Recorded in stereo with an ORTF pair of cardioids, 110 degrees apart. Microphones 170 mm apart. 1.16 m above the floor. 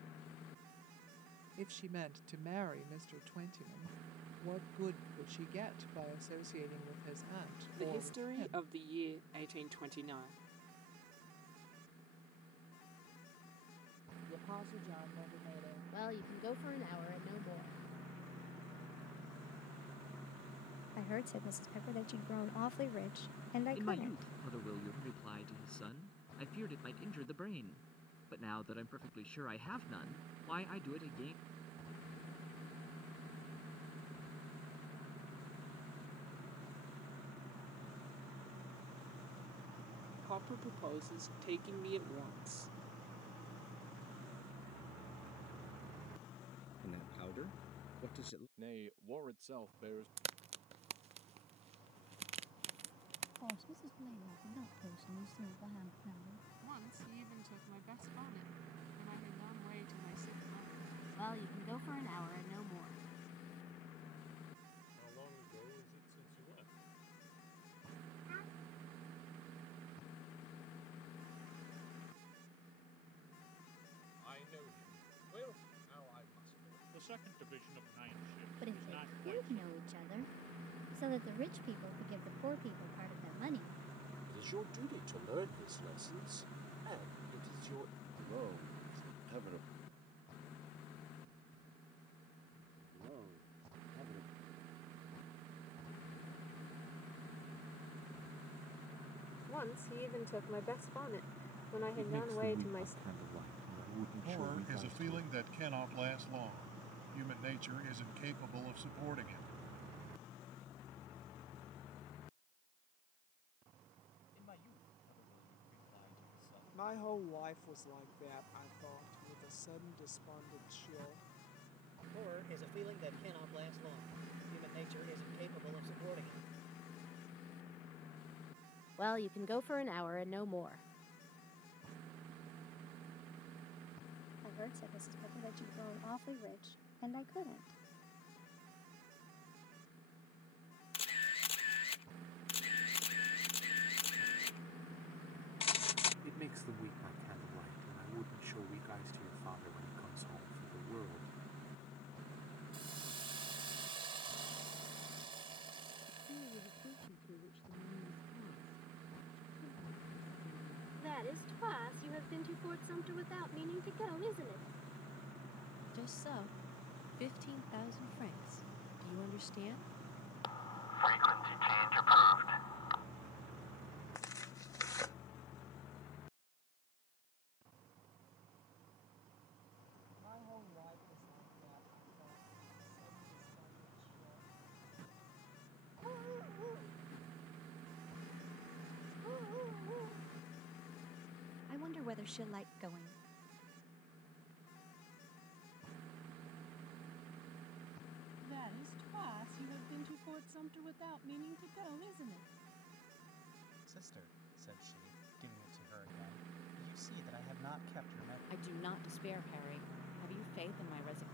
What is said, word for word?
If she meant to marry Mister Twentyman, what good would she get by associating with his aunt? The history of the year eighteen twenty-nine. The Apostle John never made it. Well, you can go for an hour and no more. I heard, said Missus Pepper, that you'd grown awfully rich, and I couldn't. In my youth, Brother William replied to his son, I feared it might injure the brain. But now that I'm perfectly sure I have none, why, I do it again. Hopper proposes taking me at once. And that powder? What does it look? Nay, war itself bears... Of course, Missus Blaylock and that person who served the hand powder. Once he even took my best bonnet, when I had gone away to my sick mother. Well, you can go for an hour and no more. How long ago is it since you left? I know him. Well, now I must know. The second division of nine ships. But if they did know each other, so that the rich people could give the poor people part of their money. It is your duty to learn his lessons, and it is your... No, having a... No, having a... Once he even took my best bonnet, when I had gone away to my... Horror is a feeling that cannot last long. Human nature is incapable of supporting it. My whole life was like that, I thought, with a sudden despondent chill. Horror is a feeling that cannot last long. Human nature is incapable of supporting it. Well, you can go for an hour and no more. I heard, said Missus Pepper, that you'd grown awfully rich, and I couldn't. It makes the weak by candlelight, and I wouldn't show weak eyes to your father when he comes home from the world. That is twice you have been to Fort Sumter without meaning to go, isn't it? Just so. Fifteen thousand francs. Do you understand? Frequency change approved. My whole life was like that. I thought I wonder whether she'll like going. That is twice you have been to Fort Sumter without meaning to go, isn't it? Sister, said she, giving it to her again, you see that I have not kept your message. I do not despair, Harry. Have you faith in my resignation?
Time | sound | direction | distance
1.6 | a woman speaking | 50° right | ?
7.8 | a woman speaking | 35° right | ?
14.3 | a woman speaking | 35° right | ?
15.9 | a woman speaking | 60° left | ?
21.0 | a woman speaking | 65° left | ?
23.8 | a man speaking | 5° left | ?
40.2 | a woman speaking | 35° right | ?
46.8 | a man speaking | 35° left | ?
48.6 | a man speaking | 45° right | ?
50.2 | a crack | 40° right | ?
53.4 | a woman speaking | straight ahead | ?
56.6 | a woman speaking | 60° right | ?
61.2 | a woman speaking | 10° left | ?
65.0 | a man speaking | 50° left | ?
68.3 | a child speaking | 65° right | ?
74.2 | a man speaking | 10° left | ?
76.9 | a man speaking | 55° right | ?
78.6 | a woman speaking | 55° right | ?
84.3 | a man speaking | 30° right | ?
88.0 | a man speaking | 45° right | ?
92.8 | a man speaking | 40° right | ?
99.5 | a woman speaking | 15° left | ?
102.0 | a man speaking | 45° right | ?
104.2 | a man speaking | 55° right | ?
114.3 | a man speaking | 60° left | ?
116.7 | a woman speaking | 55° left | ?
122.1 | a man speaking | 45° right | ?
129.0 | a woman speaking | 10° left | ?
134.4 | a woman speaking | 25° left | ?
140.9 | a camera shutter | 35° left | ?
146.2 | a man speaking | 15° right | ?
152.7 | a hiss | 30° right | ?
156.1 | a woman speaking | 35° left | ?
161.0 | a woman speaking | 10° right | ?
165.9 | a woman speaking | 65° left | ?
170.4 | a man speaking | 30° left | ?
174.2 | tearing paper | 20° left | ?
180.2 | a woman speaking | 40° right | ?
186.0 | a dog barking | 30° right | ?
191.7 | a woman speaking | 5° right | ?
198.4 | a woman speaking | 30° right | ?
203.9 | a man speaking | 25° right | ?
208.5 | a woman speaking | 45° left | ?